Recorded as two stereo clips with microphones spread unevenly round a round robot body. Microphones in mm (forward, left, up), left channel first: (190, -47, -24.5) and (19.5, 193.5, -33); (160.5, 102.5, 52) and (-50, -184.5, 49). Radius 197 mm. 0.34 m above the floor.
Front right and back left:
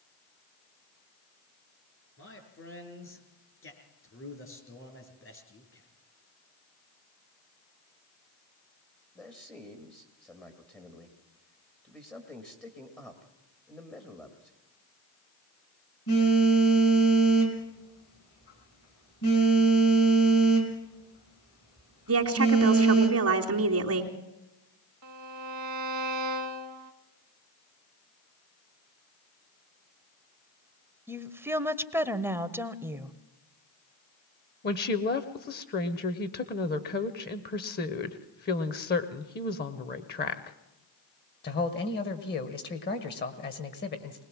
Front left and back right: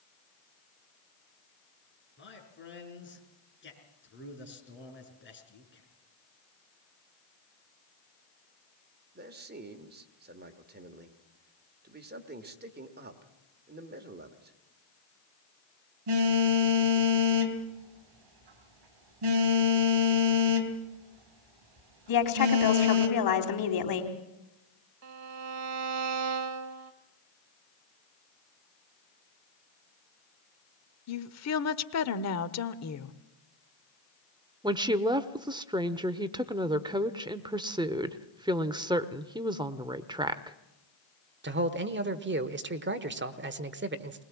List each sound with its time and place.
2.2 s a man speaking: 5° right, 6 m
9.2 s a man speaking: 140° right, 1.5 m
16.1 s a phone buzzing: 110° right, 3 m
22.1 s a woman speaking: 90° left, 3 m
25.0 s a violin: straight behind, 0.7 m
31.1 s a woman speaking: 50° left, 1.0 m
34.6 s a woman speaking: 60° right, 0.9 m
41.4 s a man speaking: 95° right, 1.1 m